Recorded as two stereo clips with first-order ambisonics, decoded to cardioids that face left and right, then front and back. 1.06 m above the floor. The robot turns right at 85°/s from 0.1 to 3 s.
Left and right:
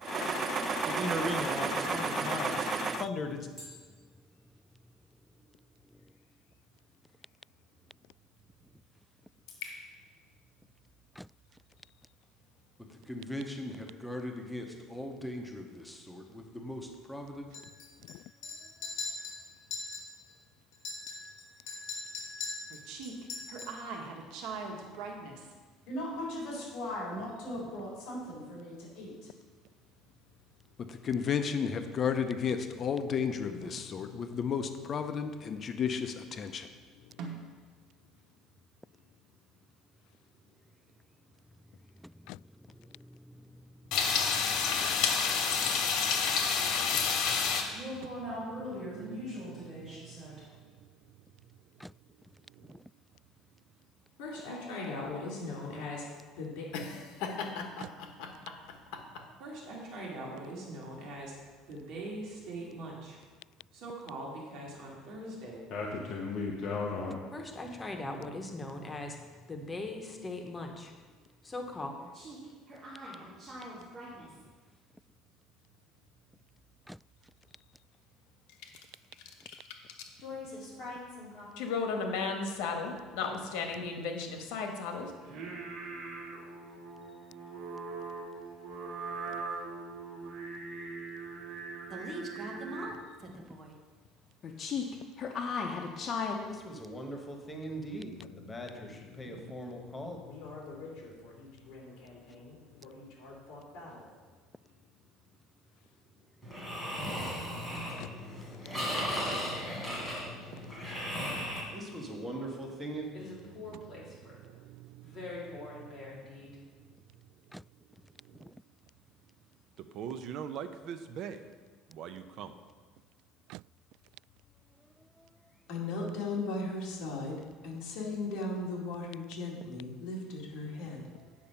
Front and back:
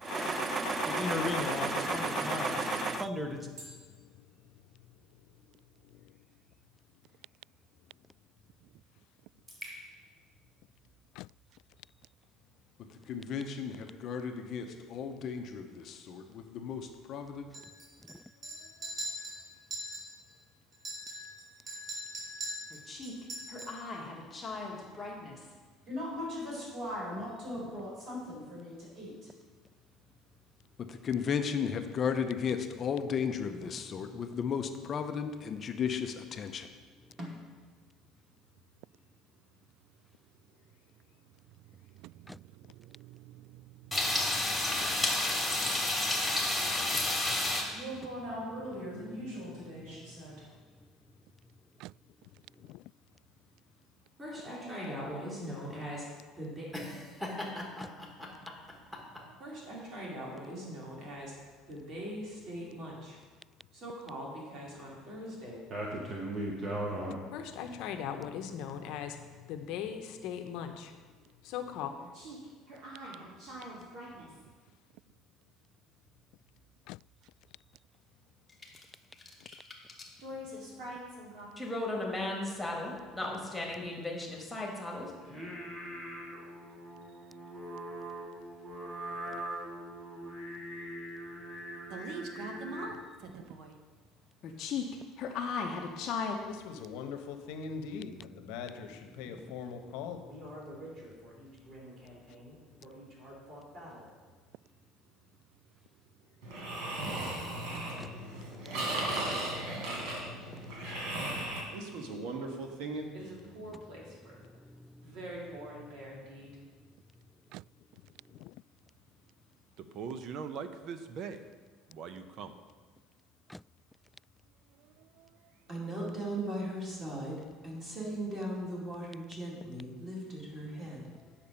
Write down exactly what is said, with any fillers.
The inner ring was thundered its but the convention had guarded against all danger of this sort with the most provident. Her cheek, her eye had a child's brightness. You're not much of a squire not to have brought something for me to eat. But the convention have guarded against all danger of this sort with the most provident and judicious attention. You're going out earlier than usual today, she said. First, I tried out what is known as the big. First, I tried out what is known as the Bay State Lunch, so called because on Thursday. Atherton leaped out on. First, I tried out what is known as the Bay State Lunch, so called. Cheek, her eye, and a child's brightness. Stories of sprites and goblins. She rode on a man's saddle, notwithstanding the invention of side saddles. The leaves grabbed them all, said the boy. Her cheek, her eye had a child. This was a wonderful thing indeed, that the badger should pay a formal call. We are the richer for each grim campaign, for each hard-fought battle. This was a wonderful thing. It is a poor place for her. Very poor and bare indeed. Suppose you don't like this bay. Why you come? I knelt down by her side and setting down the water gently lifted her head.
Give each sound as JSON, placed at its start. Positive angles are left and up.
{"t": 0.9, "sound": "a man speaking", "azimuth_deg": -70, "distance_m": 0.7}
{"t": 3.6, "sound": "tapping", "azimuth_deg": 175, "distance_m": 3.0}
{"t": 9.5, "sound": "dripping", "azimuth_deg": 100, "distance_m": 2.5}
{"t": 12.8, "sound": "a man speaking", "azimuth_deg": 5, "distance_m": 0.7}
{"t": 17.5, "sound": "a clink", "azimuth_deg": 120, "distance_m": 3.5}
{"t": 22.7, "sound": "a woman speaking", "azimuth_deg": -80, "distance_m": 1.4}
{"t": 25.9, "sound": "a woman speaking", "azimuth_deg": 135, "distance_m": 4.0}
{"t": 30.8, "sound": "a man speaking", "azimuth_deg": 45, "distance_m": 0.5}
{"t": 37.2, "sound": "a snare drum", "azimuth_deg": -115, "distance_m": 1.0}
{"t": 43.9, "sound": "frying", "azimuth_deg": 95, "distance_m": 1.3}
{"t": 47.7, "sound": "a woman speaking", "azimuth_deg": -170, "distance_m": 4.5}
{"t": 54.2, "sound": "a woman speaking", "azimuth_deg": 105, "distance_m": 3.0}
{"t": 56.7, "sound": "laughter", "azimuth_deg": 95, "distance_m": 1.3}
{"t": 59.4, "sound": "a woman speaking", "azimuth_deg": -130, "distance_m": 2.0}
{"t": 65.7, "sound": "a man speaking", "azimuth_deg": 125, "distance_m": 0.8}
{"t": 67.3, "sound": "a woman speaking", "azimuth_deg": 15, "distance_m": 0.8}
{"t": 72.0, "sound": "a woman speaking", "azimuth_deg": -160, "distance_m": 2.0}
{"t": 78.5, "sound": "a crack", "azimuth_deg": 85, "distance_m": 0.9}
{"t": 80.2, "sound": "a woman speaking", "azimuth_deg": 150, "distance_m": 3.5}
{"t": 81.6, "sound": "a woman speaking", "azimuth_deg": 90, "distance_m": 1.5}
{"t": 85.2, "sound": "singing", "azimuth_deg": -115, "distance_m": 2.0}
{"t": 91.9, "sound": "a woman speaking", "azimuth_deg": -155, "distance_m": 1.0}
{"t": 94.4, "sound": "a woman speaking", "azimuth_deg": 40, "distance_m": 0.6}
{"t": 96.5, "sound": "a man speaking", "azimuth_deg": 10, "distance_m": 0.9}
{"t": 100.3, "sound": "a man speaking", "azimuth_deg": 130, "distance_m": 3.0}
{"t": 106.4, "sound": "snoring", "azimuth_deg": 180, "distance_m": 2.0}
{"t": 111.7, "sound": "a man speaking", "azimuth_deg": -165, "distance_m": 1.4}
{"t": 113.1, "sound": "a woman speaking", "azimuth_deg": 165, "distance_m": 3.0}
{"t": 119.8, "sound": "a man speaking", "azimuth_deg": -135, "distance_m": 0.5}
{"t": 125.7, "sound": "a woman speaking", "azimuth_deg": 120, "distance_m": 2.0}